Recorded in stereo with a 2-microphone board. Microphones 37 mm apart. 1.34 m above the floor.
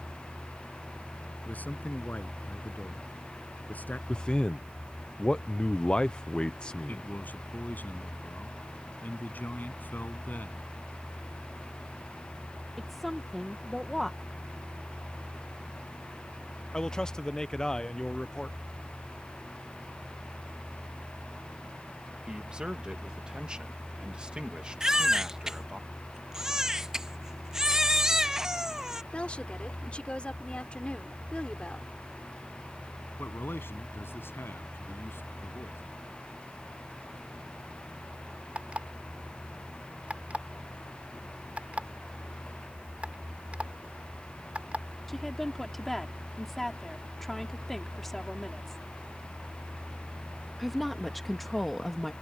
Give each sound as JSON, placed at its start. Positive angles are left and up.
{"t": 1.5, "sound": "a man speaking", "side_deg": 45}
{"t": 4.1, "sound": "a man speaking", "side_deg": 25}
{"t": 6.9, "sound": "a man speaking", "side_deg": 50}
{"t": 12.8, "sound": "a woman speaking", "side_deg": 0}
{"t": 16.7, "sound": "a man speaking", "side_deg": 15}
{"t": 22.3, "sound": "a man speaking", "side_deg": -25}
{"t": 24.8, "sound": "a baby crying", "side_deg": -15}
{"t": 29.1, "sound": "a woman speaking", "side_deg": 30}
{"t": 33.2, "sound": "a man speaking", "side_deg": 85}
{"t": 38.5, "sound": "an alarm clock", "side_deg": -35}
{"t": 45.1, "sound": "a woman speaking", "side_deg": 5}
{"t": 50.6, "sound": "a woman speaking", "side_deg": 0}